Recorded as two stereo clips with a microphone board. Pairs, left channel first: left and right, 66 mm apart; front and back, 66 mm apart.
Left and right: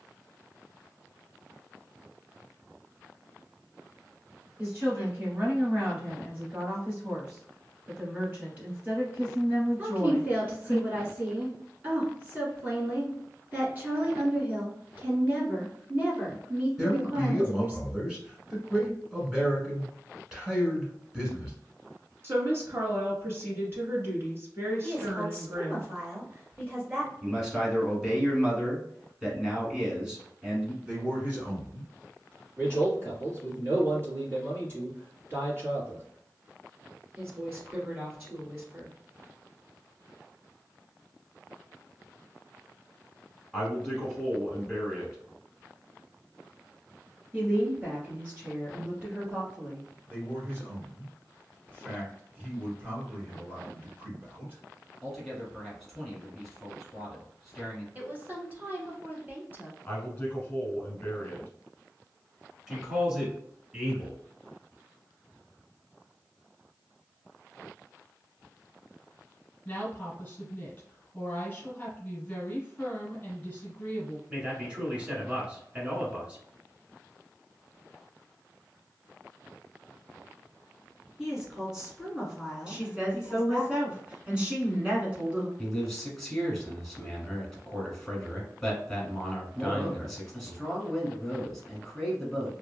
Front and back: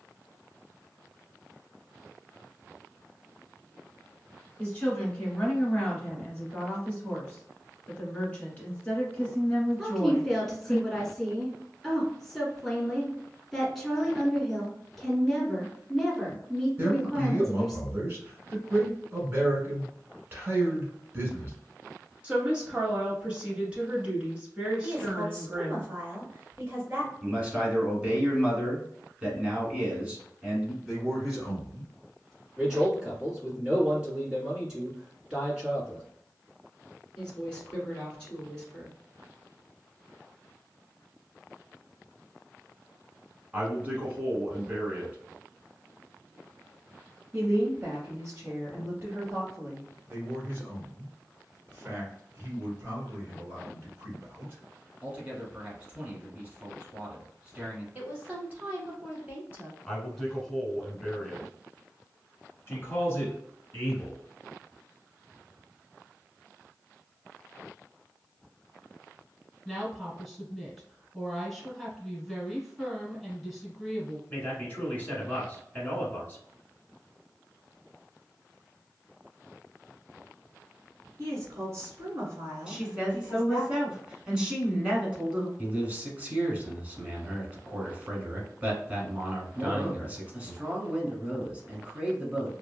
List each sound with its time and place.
4.6 s a woman speaking: 55° right, 1.6 m
9.8 s a woman speaking: 90° right, 1.6 m
16.8 s a man speaking: 160° right, 1.2 m
22.2 s a woman speaking: 115° right, 1.5 m
24.8 s a woman speaking: 130° right, 1.9 m
27.2 s a man speaking: 145° right, 1.2 m
30.8 s a man speaking: 95° right, 1.3 m
32.6 s a man speaking: 105° right, 1.8 m
37.2 s a woman speaking: 70° right, 1.6 m
43.5 s a man speaking: 165° right, 1.0 m
47.3 s a woman speaking: 135° right, 1.6 m
50.1 s a man speaking: 135° right, 1.8 m
55.0 s a man speaking: 170° left, 1.2 m
58.0 s a woman speaking: 130° right, 1.2 m
59.9 s a man speaking: 75° left, 1.1 m
62.7 s a man speaking: 15° right, 1.2 m
69.7 s a woman speaking: 80° left, 1.3 m
74.3 s a man speaking: 35° right, 1.1 m
81.2 s a woman speaking: 165° right, 1.9 m
82.7 s a woman speaking: 130° right, 1.0 m
85.6 s a man speaking: 170° left, 1.1 m
89.5 s a man speaking: 165° left, 1.1 m